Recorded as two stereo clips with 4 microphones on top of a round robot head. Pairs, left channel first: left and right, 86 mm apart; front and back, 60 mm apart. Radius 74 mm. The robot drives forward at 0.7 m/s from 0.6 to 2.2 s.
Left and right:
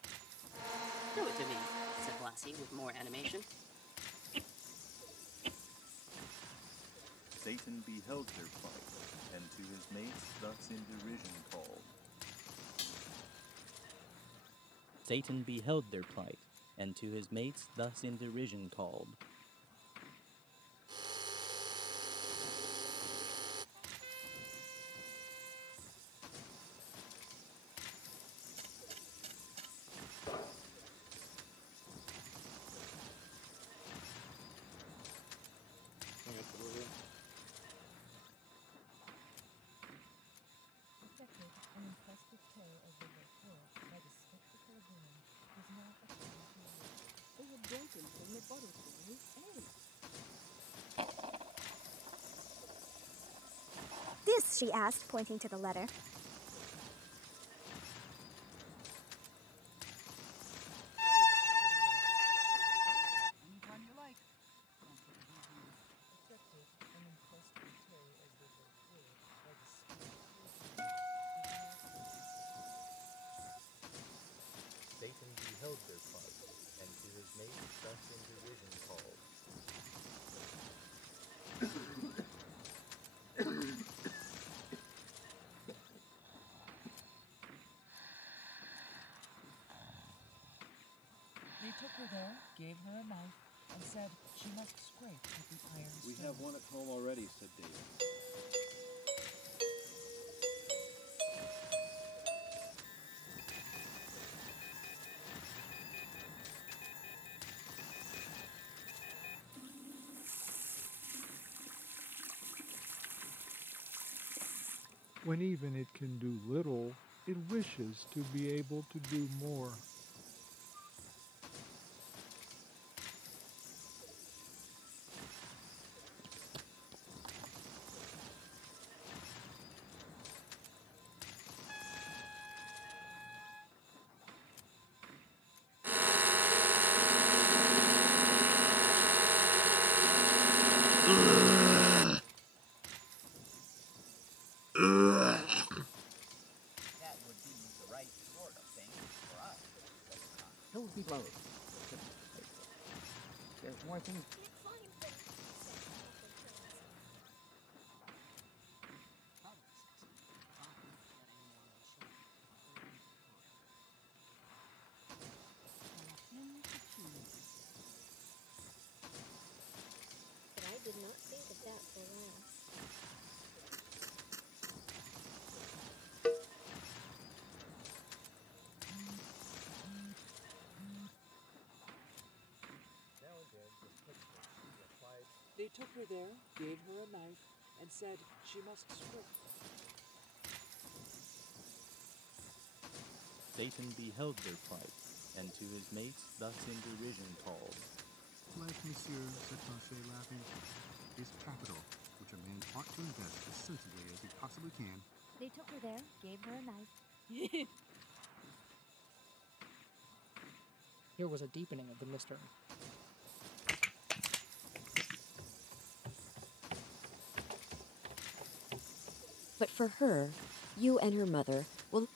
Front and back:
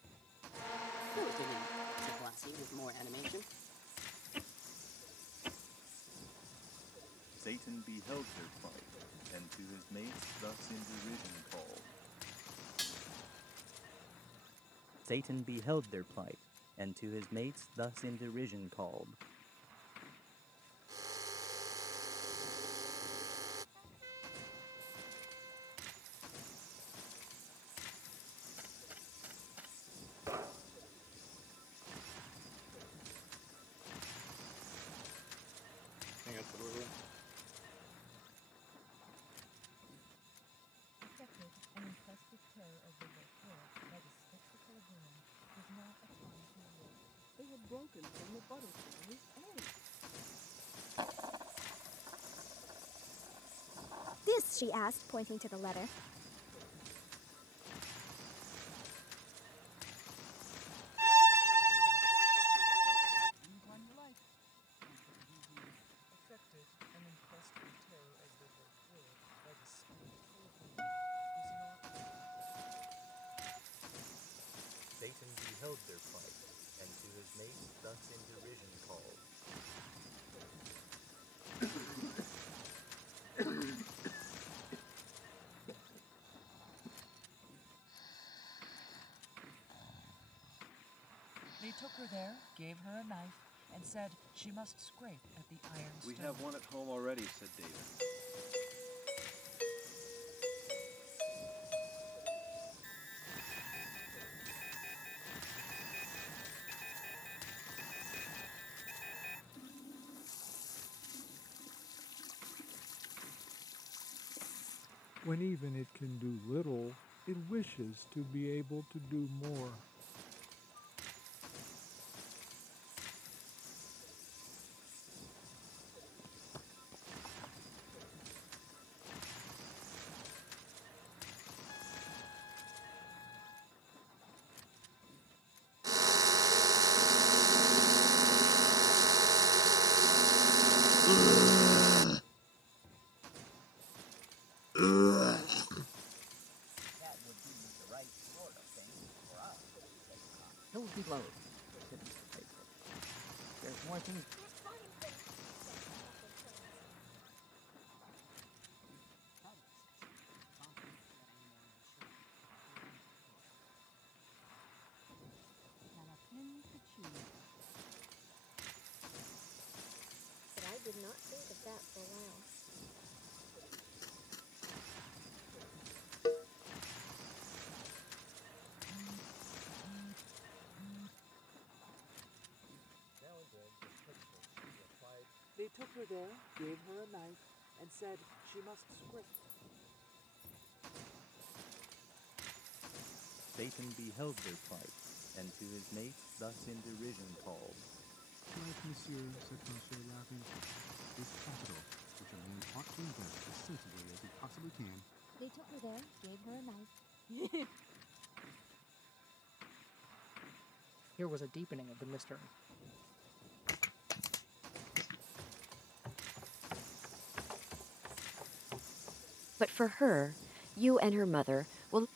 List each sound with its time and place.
1.2 s a woman speaking: straight ahead
3.2 s a whoosh: 105° right
7.4 s a man speaking: 35° left
12.8 s dishes clattering: 90° left
15.1 s a man speaking: 125° right
20.9 s a drill: 140° right
23.8 s a trumpet: 130° right
28.6 s a gunshot: 105° right
30.3 s knocking: 145° left
36.2 s a man speaking: 100° left
41.0 s a woman speaking: 85° right
47.4 s a woman speaking: 80° right
51.0 s a dropped coin: 130° right
54.3 s a woman speaking: 30° right
61.0 s a violin: 145° left
63.4 s a woman speaking: 10° right
66.1 s a woman speaking: 85° left
70.8 s a guitar: 65° right
75.0 s a man speaking: 150° left
81.6 s a cough: 35° left
86.2 s snoring: 20° right
91.6 s a woman speaking: 105° left
96.0 s a man speaking: 105° left
98.0 s a doorbell: 70° right
102.8 s an alarm: 90° left
109.5 s a running tap: 25° right
115.2 s a man speaking: 20° right
120.7 s a flute: 20° right
126.2 s footsteps: 65° right; by 129.7 s 60° right
131.7 s a trumpet: 5° right
135.8 s a drill: 160° right
141.1 s a scream: 15° right
147.0 s a man speaking: 175° left
150.7 s a man speaking: 150° left
154.4 s a woman speaking: 95° right
159.4 s a man speaking: 45° right
165.9 s a woman speaking: 95° right
170.6 s a woman speaking: 110° right
173.7 s a gunshot: 35° right
176.2 s a cowbell: 15° left
178.9 s a phone buzzing: 10° left
183.2 s a man speaking: 155° right
185.6 s a woman speaking: 115° right
189.3 s keys jangling: 5° left
193.5 s a man speaking: 55° right
198.6 s a man speaking: 35° right
205.4 s a woman speaking: 15° right
207.3 s a giggle: 120° right
211.2 s a man speaking: 95° right
213.7 s a pop: 5° left
215.4 s running footsteps: 90° right; by 219.3 s 110° right
219.6 s a woman speaking: 115° left